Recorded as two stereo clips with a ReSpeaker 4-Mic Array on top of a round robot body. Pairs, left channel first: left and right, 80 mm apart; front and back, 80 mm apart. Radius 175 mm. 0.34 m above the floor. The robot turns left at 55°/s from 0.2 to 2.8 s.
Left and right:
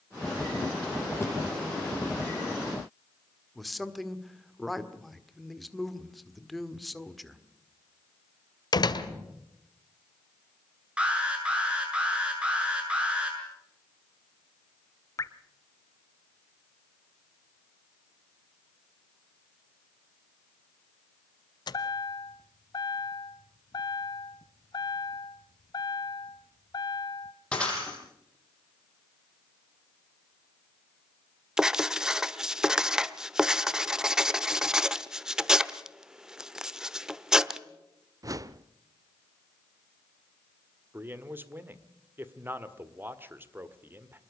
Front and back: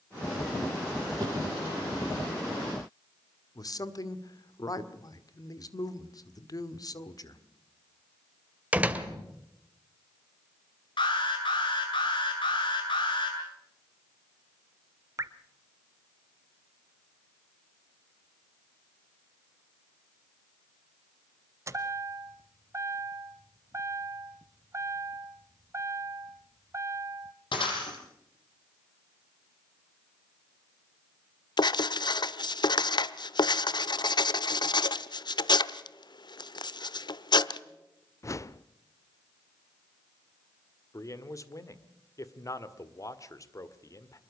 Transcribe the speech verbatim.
Was something ride-like in these movements of the doomed soldier. Brienne was winning, if none of the Watchers broke the impasse.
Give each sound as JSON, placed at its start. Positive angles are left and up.
{"t": 1.2, "sound": "a drawer", "azimuth_deg": 145, "distance_m": 6.5}
{"t": 3.5, "sound": "a man speaking", "azimuth_deg": 0, "distance_m": 1.8}
{"t": 8.7, "sound": "a door slam", "azimuth_deg": 110, "distance_m": 2.0}
{"t": 11.0, "sound": "an alarm", "azimuth_deg": -15, "distance_m": 8.5}
{"t": 15.2, "sound": "dripping", "azimuth_deg": 135, "distance_m": 0.9}
{"t": 21.7, "sound": "a chime", "azimuth_deg": 125, "distance_m": 0.9}
{"t": 27.5, "sound": "breaking glass", "azimuth_deg": 10, "distance_m": 7.0}
{"t": 31.6, "sound": "writing", "azimuth_deg": -10, "distance_m": 0.9}
{"t": 38.2, "sound": "a whoosh", "azimuth_deg": -50, "distance_m": 0.7}
{"t": 40.9, "sound": "a man speaking", "azimuth_deg": -35, "distance_m": 1.9}